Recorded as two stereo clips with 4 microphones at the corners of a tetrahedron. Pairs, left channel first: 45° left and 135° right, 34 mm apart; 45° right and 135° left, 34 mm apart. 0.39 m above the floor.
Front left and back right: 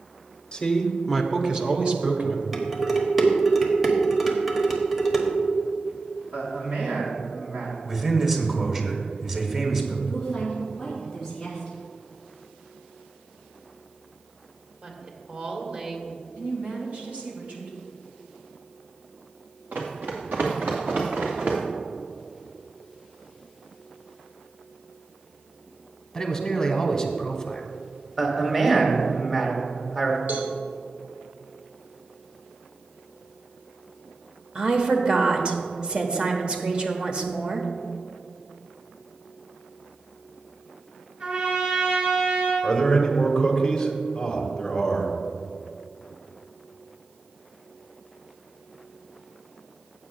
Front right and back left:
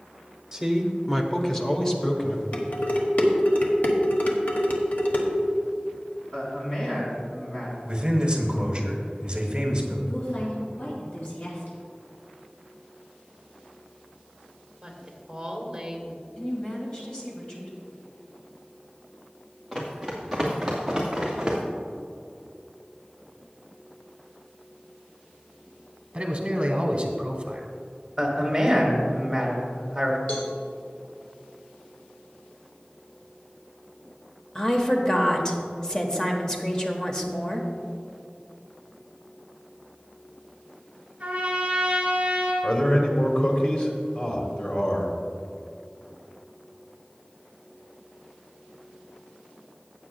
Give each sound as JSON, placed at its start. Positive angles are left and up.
{"t": 0.5, "sound": "a man speaking", "azimuth_deg": 70, "distance_m": 0.8}
{"t": 2.5, "sound": "dishes clattering", "azimuth_deg": -50, "distance_m": 1.3}
{"t": 6.3, "sound": "a man speaking", "azimuth_deg": -105, "distance_m": 3.0}
{"t": 7.8, "sound": "a man speaking", "azimuth_deg": 165, "distance_m": 1.5}
{"t": 10.1, "sound": "a woman speaking", "azimuth_deg": -45, "distance_m": 3.5}
{"t": 14.8, "sound": "a woman speaking", "azimuth_deg": -160, "distance_m": 1.5}
{"t": 16.4, "sound": "a woman speaking", "azimuth_deg": -105, "distance_m": 2.0}
{"t": 19.7, "sound": "running footsteps", "azimuth_deg": -130, "distance_m": 2.0}
{"t": 26.1, "sound": "a man speaking", "azimuth_deg": 115, "distance_m": 0.9}
{"t": 28.2, "sound": "a man speaking", "azimuth_deg": 160, "distance_m": 1.4}
{"t": 30.3, "sound": "a cowbell", "azimuth_deg": -100, "distance_m": 2.0}
{"t": 34.5, "sound": "a woman speaking", "azimuth_deg": -100, "distance_m": 1.1}
{"t": 41.2, "sound": "a trumpet", "azimuth_deg": 180, "distance_m": 3.0}
{"t": 42.6, "sound": "a man speaking", "azimuth_deg": -20, "distance_m": 1.5}